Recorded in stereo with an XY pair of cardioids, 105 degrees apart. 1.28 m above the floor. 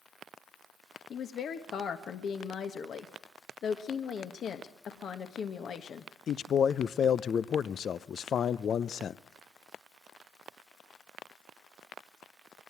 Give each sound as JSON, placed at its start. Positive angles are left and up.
{"t": 1.1, "sound": "a woman speaking", "azimuth_deg": 55, "distance_m": 1.4}
{"t": 6.3, "sound": "a man speaking", "azimuth_deg": 50, "distance_m": 0.5}